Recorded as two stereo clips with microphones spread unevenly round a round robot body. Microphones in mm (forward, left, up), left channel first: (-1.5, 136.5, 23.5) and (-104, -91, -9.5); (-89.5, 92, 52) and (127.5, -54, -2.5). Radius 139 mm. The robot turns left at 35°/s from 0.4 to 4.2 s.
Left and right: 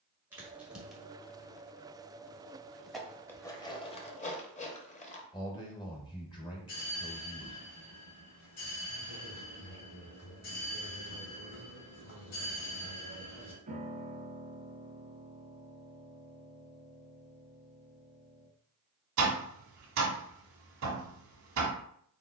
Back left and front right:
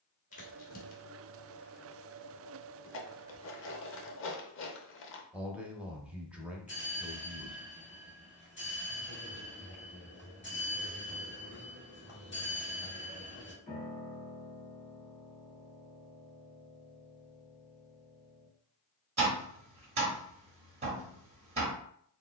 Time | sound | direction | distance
0.3 | a crack | 165° right | 1.3 m
2.9 | dishes clattering | 170° left | 0.8 m
5.3 | a man speaking | 5° left | 0.8 m
6.7 | a bell | 80° left | 2 m
13.7 | a piano | 150° right | 2.0 m
19.2 | tapping | 90° right | 1.8 m